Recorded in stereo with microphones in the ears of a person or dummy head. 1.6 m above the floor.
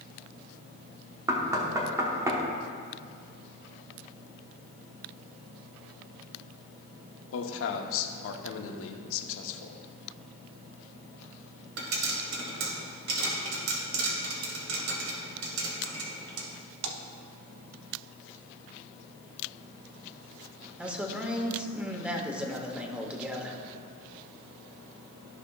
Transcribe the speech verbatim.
Both halves are eminently successful. As for rings, mm, that is another thing altogether.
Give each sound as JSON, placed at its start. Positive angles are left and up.
{"t": 1.3, "sound": "knocking", "side_deg": -25, "distance_m": 1.0}
{"t": 7.3, "sound": "a man speaking", "side_deg": 80, "distance_m": 0.9}
{"t": 11.8, "sound": "a pop", "side_deg": -85, "distance_m": 2.0}
{"t": 16.8, "sound": "a splash", "side_deg": -65, "distance_m": 0.8}
{"t": 20.8, "sound": "a man speaking", "side_deg": -5, "distance_m": 0.9}